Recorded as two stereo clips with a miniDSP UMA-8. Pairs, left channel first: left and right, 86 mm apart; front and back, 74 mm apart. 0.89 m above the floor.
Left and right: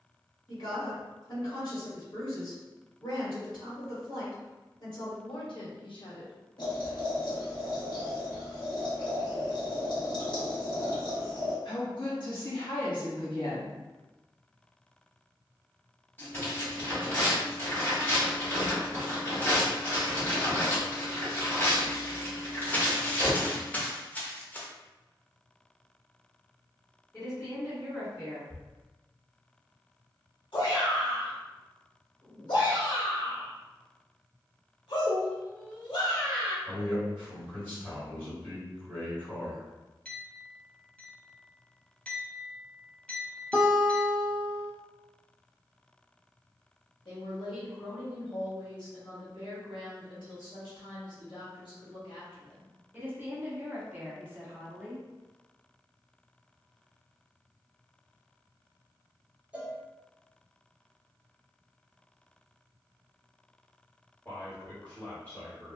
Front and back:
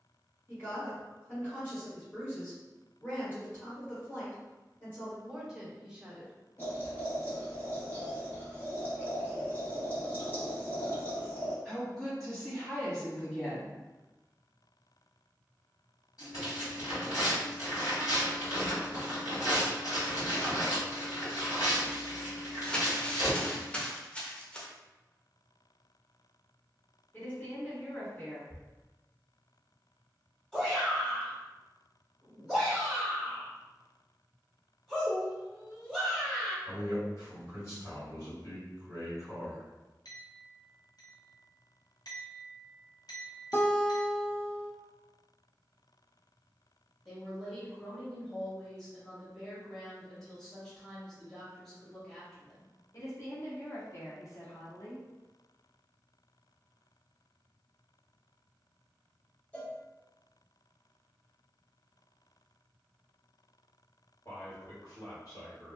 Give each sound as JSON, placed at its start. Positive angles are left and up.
{"t": 0.5, "sound": "a woman speaking", "azimuth_deg": 65, "distance_m": 1.5}
{"t": 5.2, "sound": "a woman speaking", "azimuth_deg": 100, "distance_m": 0.8}
{"t": 6.6, "sound": "boiling", "azimuth_deg": 60, "distance_m": 1.2}
{"t": 11.7, "sound": "a woman speaking", "azimuth_deg": 85, "distance_m": 1.8}
{"t": 16.2, "sound": "tearing paper", "azimuth_deg": 30, "distance_m": 1.7}
{"t": 22.6, "sound": "crumpling", "azimuth_deg": 50, "distance_m": 0.6}
{"t": 27.1, "sound": "a woman speaking", "azimuth_deg": 55, "distance_m": 1.5}
{"t": 28.5, "sound": "a thud", "azimuth_deg": -160, "distance_m": 0.6}
{"t": 30.5, "sound": "a shout", "azimuth_deg": 85, "distance_m": 1.6}
{"t": 36.7, "sound": "a man speaking", "azimuth_deg": 30, "distance_m": 1.8}
{"t": 40.0, "sound": "a clink", "azimuth_deg": 15, "distance_m": 0.7}
{"t": 43.5, "sound": "a guitar", "azimuth_deg": -30, "distance_m": 0.6}
{"t": 47.0, "sound": "a woman speaking", "azimuth_deg": 85, "distance_m": 1.4}
{"t": 52.9, "sound": "a woman speaking", "azimuth_deg": -30, "distance_m": 0.9}
{"t": 59.5, "sound": "a cowbell", "azimuth_deg": -35, "distance_m": 0.7}
{"t": 64.2, "sound": "a man speaking", "azimuth_deg": 25, "distance_m": 1.4}